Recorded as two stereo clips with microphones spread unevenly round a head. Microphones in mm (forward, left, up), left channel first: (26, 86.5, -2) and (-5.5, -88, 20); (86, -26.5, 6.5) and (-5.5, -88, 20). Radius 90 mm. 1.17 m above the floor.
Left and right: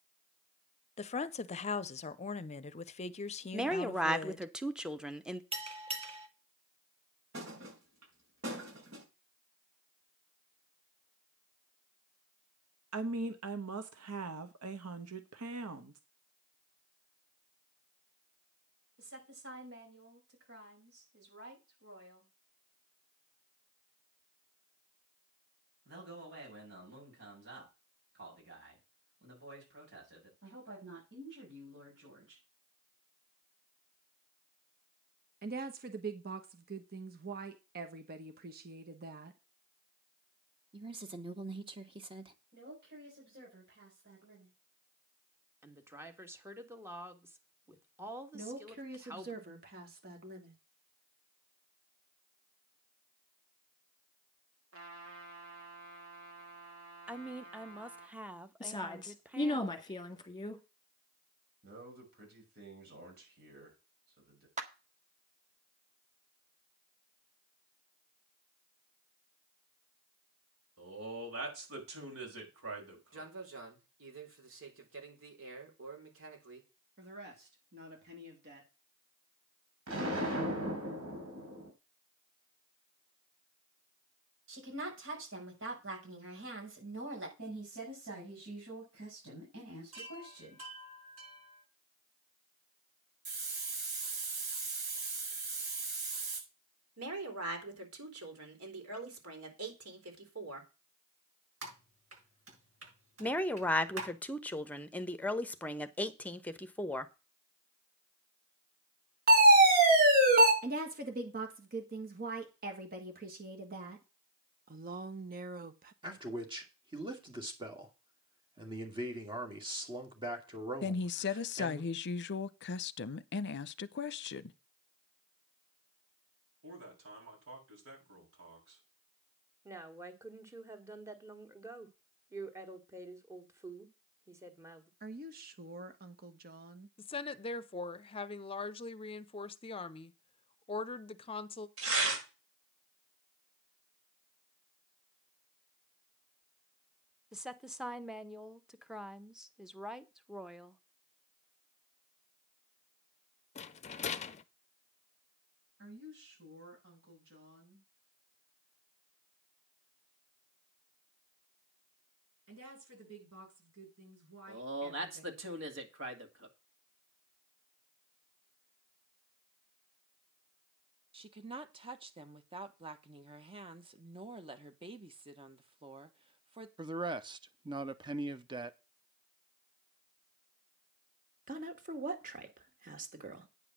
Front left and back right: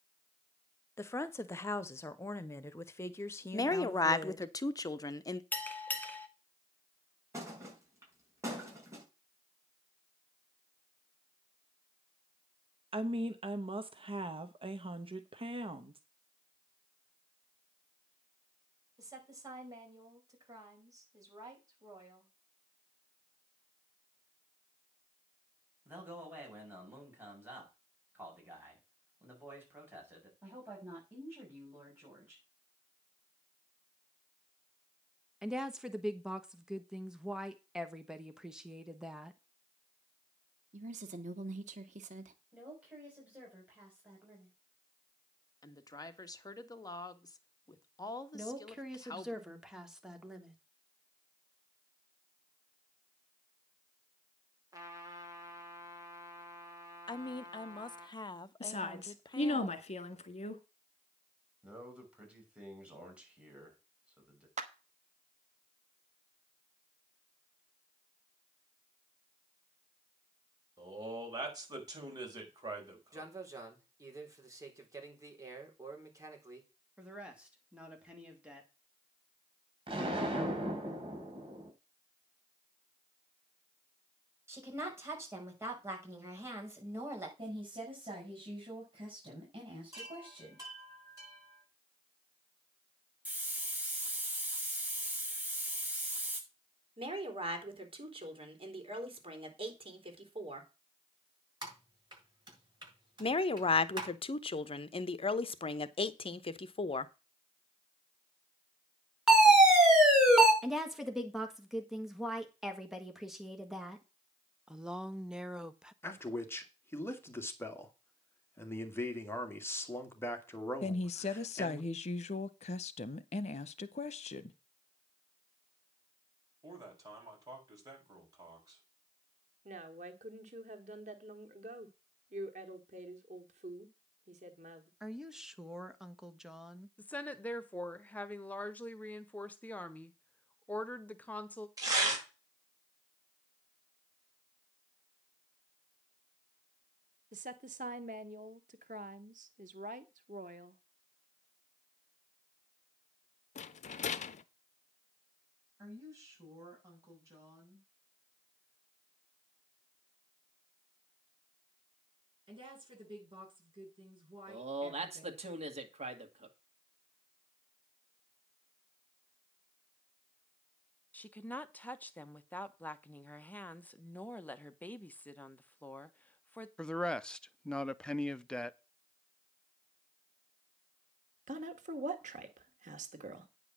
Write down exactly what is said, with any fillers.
The fronts of the houses are ornamented with figures hewn Mary out of arrived with her wood. two children and I mean, I must have a hundred pounds. To set the sign manual to crimes is right royal. They'll go away when the moon comes up, called the guy, when the boys protested that. I hope I've not injured you, Lord George. And as for the big box of good things, why, everybody appreciated that. Yours is a noble nature, he said. No curious observer passed that limit. And the drivers herded the logs with all the no skill curious of observer passed that limit. I mean, I must have Besides, a hundred pounds. You know my feeling for you. No, the pretty things aren't here, so the... Di- Oh, that's the tune, is it? Cried the cook. Jean Valjean, either for the sake of getting the air or mechanically. For the rest, not a penny of debt. She could not touch them without blackening her hands, nor let... Then he set aside his usual custom and asked a question. Mary arrived with her two children in the early spring of eighteen fifty-four. Mary arrived with her two children in the early spring of eighteen fifty-four. And as for the big box of good things, why, everybody appreciated that. A long, narrow path. After which, he lifted the spell, and the invading army slunk back to Rome. Then he set aside and... his usual custom and asked a question. For that time, I talked as that girl talks. Now, why couldn't you have done that long ago? You addle-pated old fool, he said mildly. Are you sure, Uncle John? The Senate, therefore, having largely reinforced the army, ordered the consul... To set the sign manual to crimes is right royal. Are you sure, Uncle John? And as for the big box of good things, why... Oh, everything... that's the tune, is it? Cried the cook. She could not touch them without blackening her hands, nor let her baby sit on the floor, for... For the rest, not a penny of debt. Gone out for what tripe? Asked the girl.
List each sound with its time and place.
1.0 s a woman speaking: 80° left, 0.6 m
3.5 s a woman speaking: 10° right, 1.0 m
5.5 s a bell: 40° right, 1.6 m
7.3 s a thud: 85° right, 6.5 m
12.9 s a woman speaking: 110° right, 1.0 m
19.0 s a woman speaking: 90° right, 6 m
25.9 s a man speaking: 75° right, 7 m
30.4 s a woman speaking: 80° right, 7 m
35.4 s a woman speaking: 60° right, 1.1 m
40.7 s a woman speaking: 165° right, 1.2 m
42.5 s a woman speaking: 70° right, 6.5 m
45.6 s a woman speaking: 20° right, 1.6 m
48.3 s a woman speaking: 60° right, 2.5 m
54.7 s a trumpet: 85° right, 3.5 m
57.1 s a woman speaking: 20° right, 1.0 m
58.6 s a woman speaking: 10° left, 1.8 m
61.6 s a man speaking: 70° right, 6.5 m
64.6 s a clap: 150° right, 1.2 m
70.8 s a man speaking: 95° right, 5 m
73.1 s a man speaking: 85° right, 4 m
77.0 s a man speaking: 65° right, 2.5 m
79.9 s an explosion: 105° right, 5.5 m
84.5 s a woman speaking: 80° right, 6 m
87.4 s a woman speaking: 105° right, 5.5 m
89.9 s a chime: 90° right, 8 m
93.2 s a hiss: 70° right, 7.5 m
97.0 s a woman speaking: 110° right, 4 m
101.6 s typing on a keyboard: 100° right, 8 m
103.2 s a woman speaking: straight ahead, 1.0 m
109.3 s a fire alarm: 60° right, 6 m
110.6 s a woman speaking: 60° right, 1.8 m
114.7 s a woman speaking: 60° right, 1.2 m
116.0 s a man speaking: 35° right, 2.5 m
120.8 s a woman speaking: 60° left, 0.6 m
126.6 s a man speaking: 90° right, 7.5 m
129.7 s a woman speaking: straight behind, 1.5 m
135.0 s a woman speaking: 60° right, 1.2 m
137.0 s a woman speaking: 90° left, 0.6 m
141.8 s tearing paper: 90° right, 5.5 m
147.3 s a woman speaking: 175° left, 0.8 m
153.6 s a rattle: 25° left, 0.6 m
155.8 s a woman speaking: 85° right, 7 m
162.5 s a woman speaking: 105° right, 8.5 m
164.5 s a man speaking: 120° right, 2 m
171.1 s a woman speaking: 40° right, 1.2 m
176.8 s a man speaking: 35° right, 0.7 m
181.5 s a woman speaking: 150° right, 1.7 m